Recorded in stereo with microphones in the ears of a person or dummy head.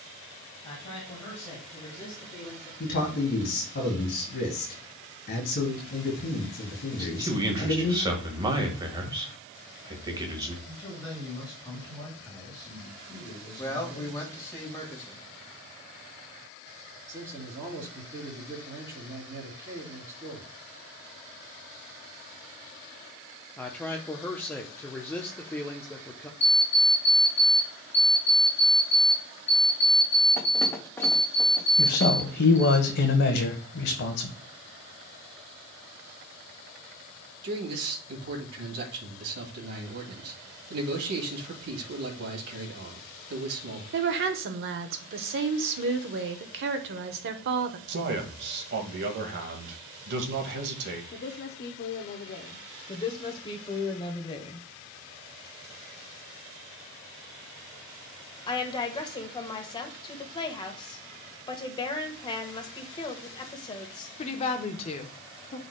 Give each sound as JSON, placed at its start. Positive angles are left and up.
{"t": 0.6, "sound": "a man speaking", "side_deg": 30, "distance_m": 2.0}
{"t": 2.8, "sound": "a man speaking", "side_deg": 55, "distance_m": 3.5}
{"t": 7.0, "sound": "a man speaking", "side_deg": -25, "distance_m": 1.7}
{"t": 10.7, "sound": "a man speaking", "side_deg": 20, "distance_m": 5.0}
{"t": 13.6, "sound": "a man speaking", "side_deg": 15, "distance_m": 1.7}
{"t": 17.1, "sound": "a man speaking", "side_deg": -20, "distance_m": 3.5}
{"t": 23.6, "sound": "a man speaking", "side_deg": 15, "distance_m": 0.8}
{"t": 26.4, "sound": "an alarm clock", "side_deg": 15, "distance_m": 1.3}
{"t": 31.8, "sound": "a man speaking", "side_deg": 65, "distance_m": 1.4}
{"t": 37.4, "sound": "a man speaking", "side_deg": -55, "distance_m": 2.0}
{"t": 43.9, "sound": "a woman speaking", "side_deg": -60, "distance_m": 1.1}
{"t": 47.9, "sound": "a man speaking", "side_deg": -60, "distance_m": 1.8}
{"t": 51.1, "sound": "a woman speaking", "side_deg": 50, "distance_m": 0.9}
{"t": 52.9, "sound": "a woman speaking", "side_deg": 25, "distance_m": 1.0}
{"t": 58.5, "sound": "a woman speaking", "side_deg": 25, "distance_m": 1.4}
{"t": 64.2, "sound": "a woman speaking", "side_deg": 40, "distance_m": 1.0}